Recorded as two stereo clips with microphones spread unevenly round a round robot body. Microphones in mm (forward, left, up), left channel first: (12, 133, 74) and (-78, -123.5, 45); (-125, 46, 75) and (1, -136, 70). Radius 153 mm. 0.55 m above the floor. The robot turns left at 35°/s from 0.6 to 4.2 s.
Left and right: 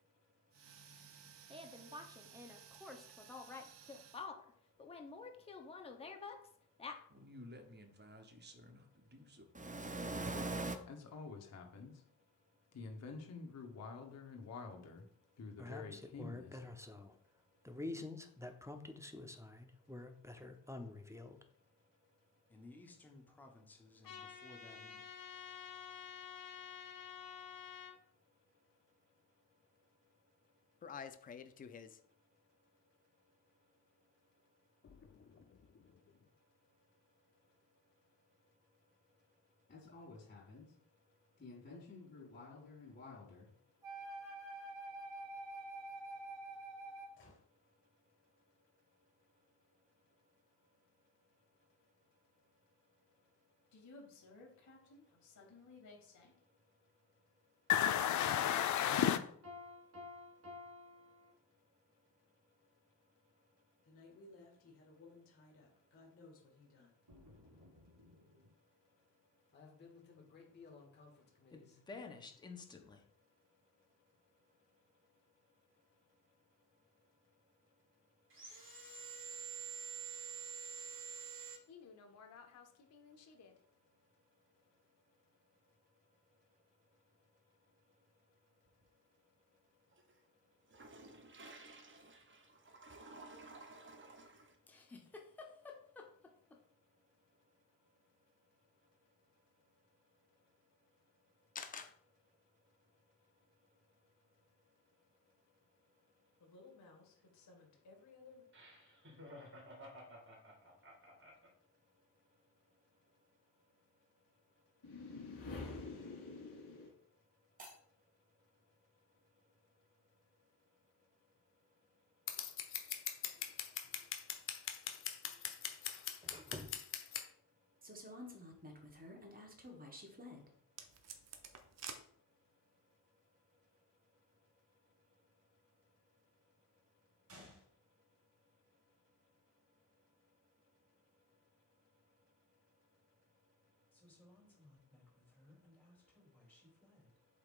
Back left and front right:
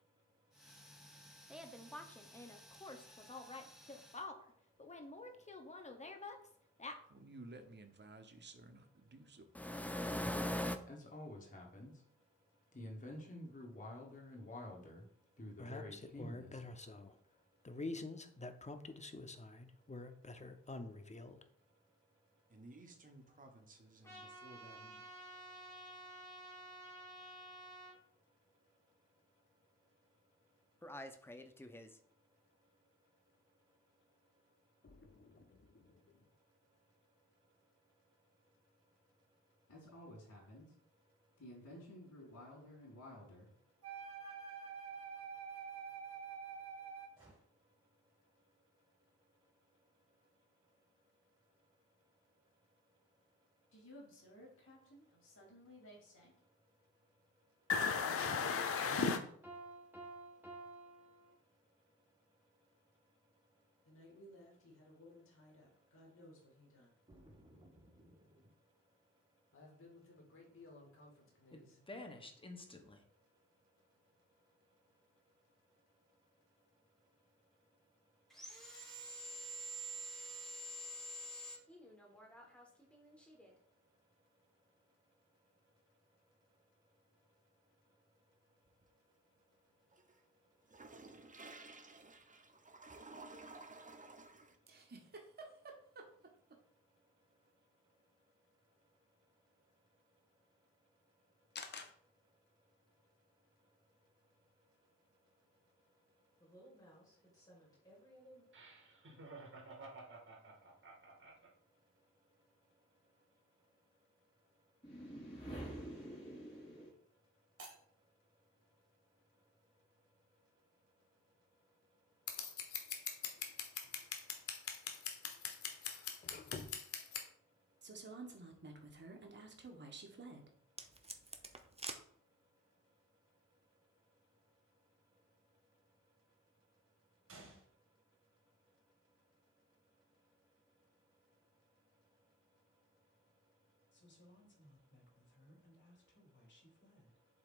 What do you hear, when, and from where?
1.5 s a woman speaking: 135° right, 1.2 m; by 7.0 s 130° left, 1.2 m
7.1 s a man speaking: 75° right, 1.1 m
9.6 s a rattle: 155° right, 0.7 m
10.9 s a man speaking: 75° left, 1.6 m
15.6 s a man speaking: straight behind, 1.0 m
22.5 s a man speaking: 15° right, 1.2 m
24.0 s a trumpet: 45° left, 1.7 m
30.8 s a man speaking: 60° left, 0.6 m
34.8 s a splash: 110° left, 0.9 m
39.7 s a man speaking: 130° left, 5 m
43.8 s a flute: 35° right, 3 m
47.2 s a gunshot: 20° left, 3.5 m
53.7 s a woman speaking: 90° left, 3.5 m
57.7 s a bird: 95° left, 0.7 m
59.4 s a piano: 135° right, 2 m
63.9 s a woman speaking: 110° left, 2.5 m
67.1 s a splash: 125° right, 1.7 m
69.5 s a man speaking: 120° left, 2.5 m
71.5 s a woman speaking: 135° left, 1.3 m
78.3 s sawing: 145° right, 2.5 m
81.7 s a woman speaking: 40° left, 1.3 m
88.7 s a toilet flushing: 100° right, 1.0 m
94.7 s a giggle: 15° right, 1.1 m
101.5 s a camera shutter: 130° left, 0.9 m
106.4 s a woman speaking: 50° left, 2.5 m
108.5 s laughter: 70° right, 2.5 m
114.8 s a whoosh: 55° left, 4.5 m
117.6 s breaking glass: 50° right, 2 m
122.3 s scissors: 115° left, 1.1 m
126.2 s a squeak: straight behind, 0.7 m
127.8 s a woman speaking: 65° right, 1.7 m
130.8 s tape being pulled: 120° right, 1.0 m
137.3 s a gunshot: 70° right, 2.5 m
143.9 s a woman speaking: 155° left, 3.5 m